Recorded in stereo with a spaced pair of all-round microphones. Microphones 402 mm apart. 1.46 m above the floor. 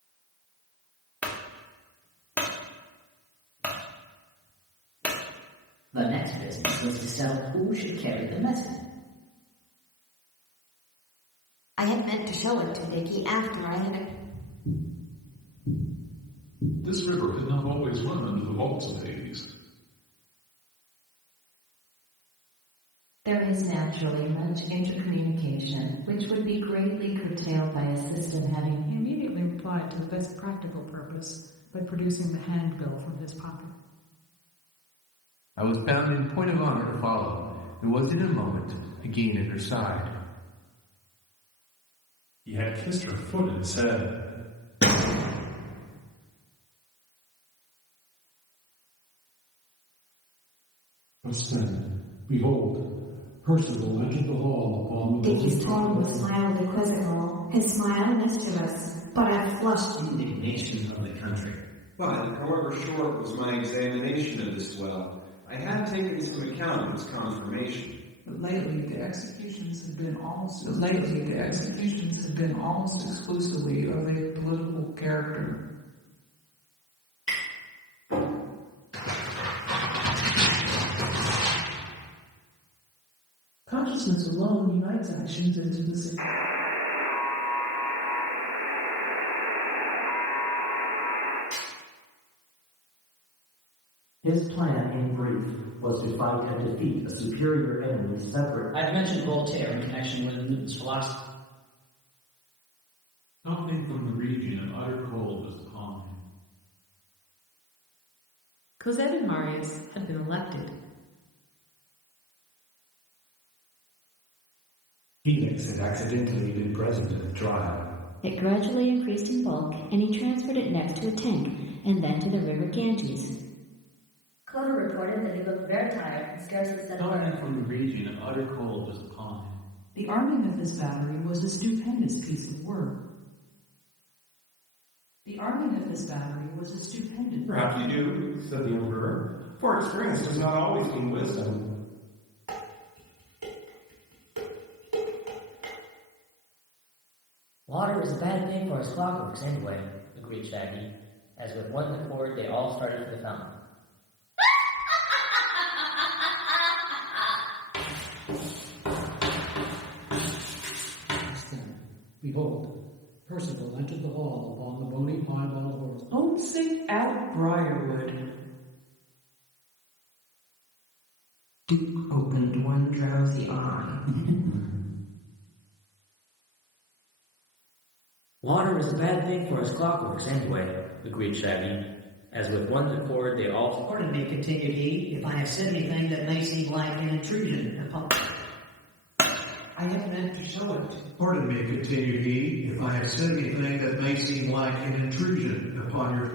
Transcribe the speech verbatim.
The next business was to settle who should carry the message. I had meant to show it to Vicky after I had... This river had not always run under the vaults of Hades. There is naturally much intercommunication, which would be greatly curtailed by a system having... He immediately replied to the best practical purpose by producing the handbill from his pocket. I was bound in point of honor to follow, and was in a moment again at her side. He had kissed her foot and said, But then, behold, Percival entered the hall upon the... Dicky's tone was mildly quizzical, his smile mischievous, but I flushed indignation of the country. But, however short was my examination of this well, I had taken some account of its conformation. But lately, the executions have been almost but lately the executions have been almost exclusively of a political character. Consciousness alone unites actions into the same. His plan, in brief, was to fight and defeat a superior enemy separate. I've mentioned Voltaire in connection with Newton's philosophy. Something from the region of utter cold was upon him. Cosette and Marius had been elected. Felix had accidentally been present at the trial. It gradually increased in bulk, and he transferred it next to a tank, and then to the river Ganges. Coda reported that he looked very tired and scarcely said a word. Something from the region of utter cold was upon him. The arming of this battery was a stupendous piece of work. The arming of this battery was a stupendous... Perhaps you do, said the Emperor, for experience does not always mean wisdom. Water is a bad thing for his clockworks anyway, agreed Shaggy, as with one accord they all started for the fountain. Behold, Percival entered the hall upon the bony piebald horse. Oh, Saint Ad Briarwood. Duke opened one drowsy eye. Water is a bad thing for his clockworks anyway, agreed Shaggy, as with one accord they all... Pardon me, continued he, if I have said anything that may seem like an intrusion upon... I have meant to show it. Pardon me, continued he, if I have said anything that may seem like an intrusion upon your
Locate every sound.
1.2 s a clunk: 5° left (ahead or behind), 0.7 m
5.9 s a man speaking: 40° right (ahead or behind), 0.9 m
11.8 s a woman speaking: 50° left (ahead or behind), 0.6 m
14.1 s footsteps: 45° left (ahead or behind), 2.0 m; by 17.8 s 5° left (ahead or behind), 1.8 m
16.8 s a man speaking: 70° left (ahead or behind), 1.2 m
23.2 s a woman speaking: 70° right (ahead or behind), 0.8 m
28.9 s a woman speaking: 40° left (ahead or behind), 0.6 m
35.6 s a man speaking: 80° left, 0.7 m
42.5 s a man speaking: centre (ahead or behind), 1.9 m
44.8 s a door slam: 25° left (ahead or behind), 1.6 m
51.2 s a man speaking: 40° right (ahead or behind), 1.0 m
55.2 s a woman speaking: 50° right (ahead or behind), 1.1 m
60.0 s a man speaking: 30° right (ahead or behind), 1.4 m
62.0 s a man speaking: 25° left (ahead or behind), 1.4 m
68.3 s a woman speaking: 50° left (ahead or behind), 0.7 m
70.7 s a woman speaking: 80° left, 1.0 m
77.3 s tapping: 30° left (ahead or behind), 2.0 m
78.9 s tearing paper: 35° left (ahead or behind), 2 m
83.7 s a woman speaking: 15° left (ahead or behind), 1.0 m
86.2 s a buzzer: 55° left (ahead or behind), 0.8 m
91.5 s a snare drum: 55° left (ahead or behind), 1.8 m
94.2 s a man speaking: 50° left (ahead or behind), 1.9 m
98.7 s a man speaking: 10° right (ahead or behind), 1.6 m
103.4 s a man speaking: 45° left (ahead or behind), 1.5 m
108.8 s a woman speaking: 30° left (ahead or behind), 0.6 m
115.2 s a man speaking: 40° left (ahead or behind), 1.4 m
118.2 s a woman speaking: 15° left (ahead or behind), 0.5 m
124.5 s a woman speaking: 50° left (ahead or behind), 1.2 m
127.0 s a man speaking: 80° right, 1.1 m
130.0 s a woman speaking: 60° left (ahead or behind), 0.9 m
135.3 s a woman speaking: 75° left (ahead or behind), 1.5 m
137.5 s a man speaking: 25° left (ahead or behind), 1.5 m
142.5 s dishes clattering: 55° right (ahead or behind), 1.1 m
147.7 s a man speaking: 10° left (ahead or behind), 0.8 m
154.4 s a giggle: 30° left (ahead or behind), 1.0 m
157.7 s writing: 45° left (ahead or behind), 1.0 m
161.3 s a man speaking: 25° right (ahead or behind), 0.8 m
166.1 s a woman speaking: 80° right, 1.1 m
171.7 s a woman speaking: 55° left (ahead or behind), 0.9 m
174.1 s breathing: 65° right (ahead or behind), 0.9 m
178.4 s a man speaking: 25° left (ahead or behind), 0.7 m
183.9 s a man speaking: 55° right (ahead or behind), 1.0 m
188.1 s a clunk: 5° right (ahead or behind), 0.8 m
189.8 s a woman speaking: 50° right (ahead or behind), 1.2 m
191.2 s a man speaking: 50° left (ahead or behind), 1.9 m